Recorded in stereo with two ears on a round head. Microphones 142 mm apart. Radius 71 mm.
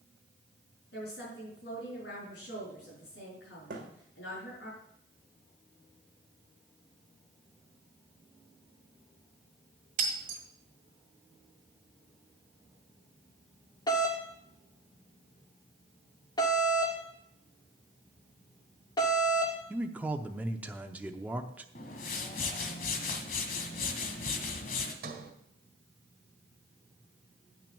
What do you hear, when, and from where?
0.9 s a woman speaking: 75° left (ahead or behind), 5 m
3.7 s a thud: 55° right (ahead or behind), 2.5 m
10.0 s breaking glass: 50° right (ahead or behind), 2 m
13.9 s a doorbell: 25° left (ahead or behind), 1.4 m
19.7 s a man speaking: 10° right (ahead or behind), 0.6 m
21.8 s a whoosh: 55° left (ahead or behind), 1.3 m
25.0 s a sliding door: 65° right (ahead or behind), 1.9 m